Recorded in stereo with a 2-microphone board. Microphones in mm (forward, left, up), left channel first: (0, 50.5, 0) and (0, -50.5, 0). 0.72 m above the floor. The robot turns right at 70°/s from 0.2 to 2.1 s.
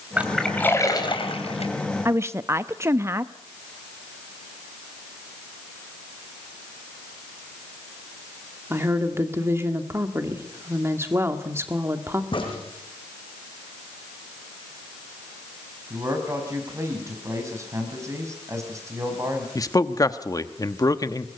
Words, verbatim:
I wish that I could trim hats. I heard of the division of property, of immense wealth and squalid poverty. You work out Euclid to praise his fantasies as the steel bar. He spoke gustily in broken English.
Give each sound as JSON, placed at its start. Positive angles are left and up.
{"t": 0.2, "sound": "a splash", "side_deg": -10, "distance_m": 3.5}
{"t": 2.0, "sound": "a woman speaking", "side_deg": -25, "distance_m": 0.6}
{"t": 8.7, "sound": "a woman speaking", "side_deg": -25, "distance_m": 2.0}
{"t": 12.3, "sound": "a crack", "side_deg": 55, "distance_m": 6.0}
{"t": 15.9, "sound": "a man speaking", "side_deg": -30, "distance_m": 5.0}
{"t": 19.6, "sound": "a man speaking", "side_deg": 35, "distance_m": 1.1}